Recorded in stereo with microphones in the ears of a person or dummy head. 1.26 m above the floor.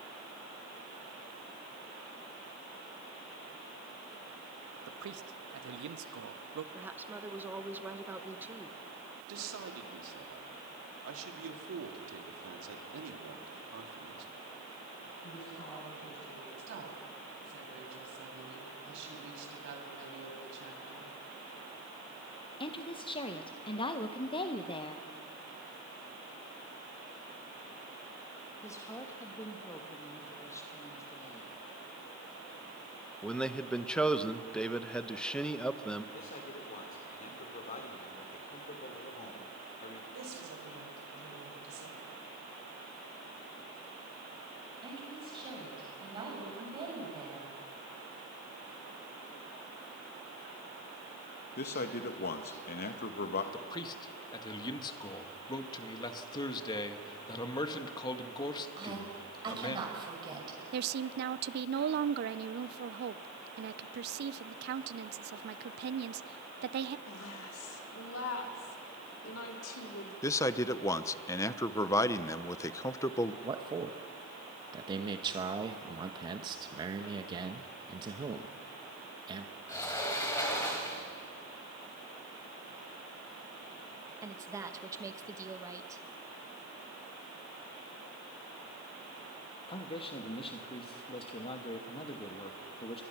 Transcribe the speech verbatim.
The priest at Helgen's school. Well, perhaps Mother was always right about me too. Decidedly so. I should be a fool to take offense at any point of confidence. Enter this chariot, and I will convey you there. His heart had been broken into a strange way. When they had been chosen, David had to shinny up them. This I did at once, and after providing them with a comfortable home. This was a thing I wanted to say. Enter this chariot, and I will convey you there. This I did at once, and after providing... The priest at Ilynsko wrote to me last Thursday that a merchant called Gorsky... No, I cannot forget. There seemed now to be no longer any room for hope, and I could perceive in the countenances of my companions that they had... Alas, alas, and I too... This I did at once, and after providing them with a comfortable... What for? That they may try a month hence to marry me again, and to whom? And... And it's that which makes the deal right. The congregation of the mission priests was to inaugurate another good work for which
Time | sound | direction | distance
4.9 | a man speaking | 70° right (ahead or behind) | 1.2 m
6.7 | a woman speaking | 10° right (ahead or behind) | 1.0 m
9.3 | a man speaking | 80° right | 3 m
15.2 | a woman speaking | 55° left (ahead or behind) | 8.5 m
16.6 | a woman speaking | 65° right (ahead or behind) | 7 m
22.6 | a woman speaking | 25° left (ahead or behind) | 1.5 m
28.6 | a woman speaking | 20° left (ahead or behind) | 1.9 m
33.2 | a man speaking | 5° left (ahead or behind) | 1.1 m
36.1 | a man speaking | 45° left (ahead or behind) | 3 m
40.1 | a woman speaking | 75° right (ahead or behind) | 6 m
44.8 | a woman speaking | 25° right (ahead or behind) | 7.5 m
51.6 | a man speaking | 50° left (ahead or behind) | 1.7 m
53.5 | a man speaking | 20° left (ahead or behind) | 1.6 m
58.8 | a woman speaking | 25° right (ahead or behind) | 6.5 m
60.7 | a woman speaking | 45° right (ahead or behind) | 0.6 m
67.1 | a woman speaking | 80° left | 3.5 m
70.2 | a man speaking | 15° left (ahead or behind) | 0.9 m
73.4 | a man speaking | 25° right (ahead or behind) | 1.1 m
79.7 | a sliding door | 20° left (ahead or behind) | 4 m
84.2 | a woman speaking | 15° right (ahead or behind) | 1.1 m
89.7 | a man speaking | 30° left (ahead or behind) | 2 m